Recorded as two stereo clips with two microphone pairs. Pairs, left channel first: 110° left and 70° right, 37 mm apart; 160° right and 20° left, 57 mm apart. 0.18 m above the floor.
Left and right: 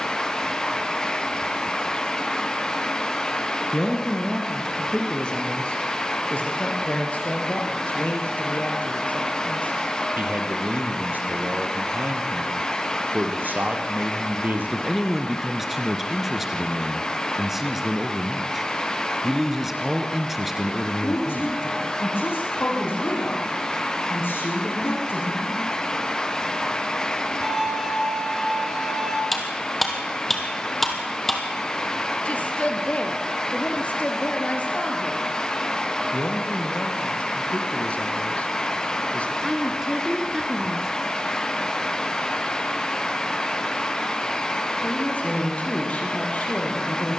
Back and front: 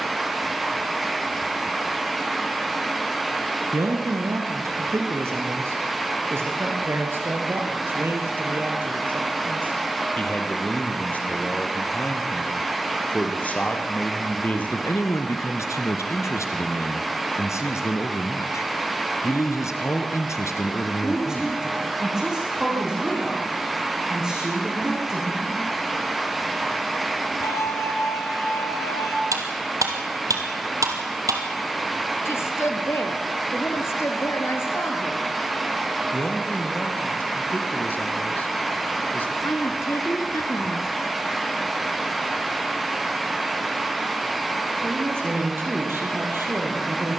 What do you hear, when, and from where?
3.7 s a man speaking: 35° left, 3 m; by 9.8 s 75° left, 6 m
10.2 s a man speaking: 100° right, 4 m
14.7 s a man speaking: 150° right, 2.5 m
21.0 s a woman speaking: 95° left, 8.5 m
27.4 s a violin: 145° right, 5 m
29.3 s cutlery clinking: 25° left, 3.5 m
32.2 s a woman speaking: 160° left, 3.5 m
36.1 s a man speaking: 155° left, 2.5 m
39.4 s a woman speaking: 145° right, 2.5 m
44.8 s a woman speaking: 60° left, 5 m